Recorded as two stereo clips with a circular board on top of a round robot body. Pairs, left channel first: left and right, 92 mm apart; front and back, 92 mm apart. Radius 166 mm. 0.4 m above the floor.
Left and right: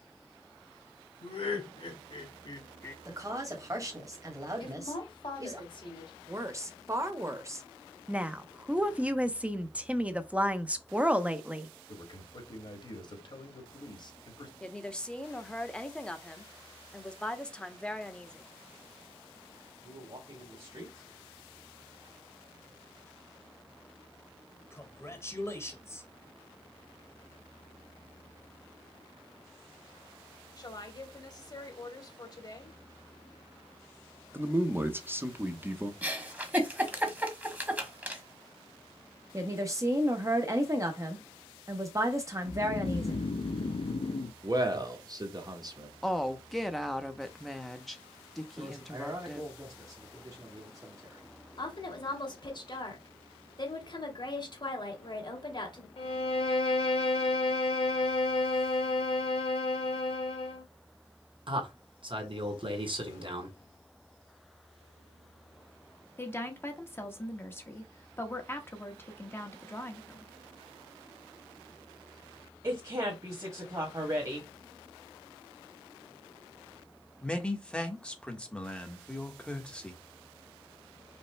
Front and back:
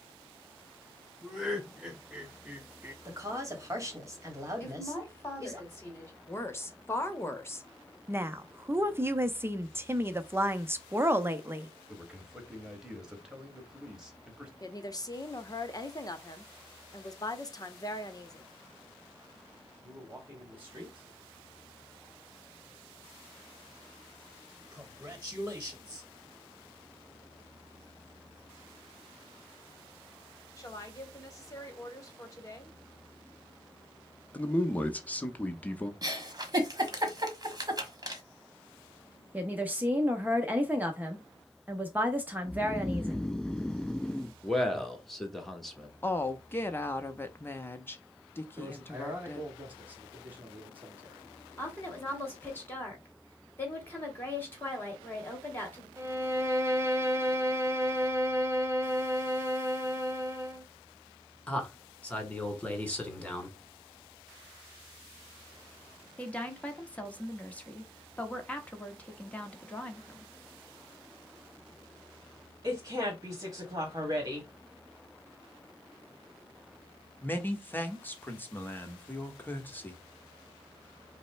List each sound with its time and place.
1.2 s laughter: 95° left, 2 m; by 3.0 s 140° left, 0.9 m
3.0 s a woman speaking: 135° right, 1.8 m
4.6 s a woman speaking: 60° left, 3 m
6.3 s a woman speaking: 50° right, 1.2 m
8.1 s a woman speaking: 150° right, 0.8 m
11.9 s a man speaking: 100° left, 1.8 m
14.6 s a woman speaking: 15° left, 1.0 m
19.8 s a man speaking: 115° right, 2 m
24.7 s a man speaking: 125° left, 1.5 m
30.6 s a woman speaking: 50° left, 1.7 m
34.3 s a man speaking: 55° right, 1.0 m
36.0 s a giggle: 155° right, 1.5 m
39.3 s a woman speaking: 120° right, 1.0 m
42.4 s snoring: 80° left, 0.5 m
44.4 s a man speaking: 85° right, 1.4 m
46.0 s a woman speaking: 5° left, 0.8 m
48.6 s a man speaking: 120° right, 1.4 m
51.6 s a woman speaking: 65° left, 2.5 m
56.0 s a violin: 115° left, 0.6 m
61.5 s a man speaking: 75° right, 1.9 m
66.2 s a woman speaking: 60° left, 1.4 m
72.6 s a woman speaking: 135° right, 1.8 m
77.2 s a man speaking: 25° left, 1.3 m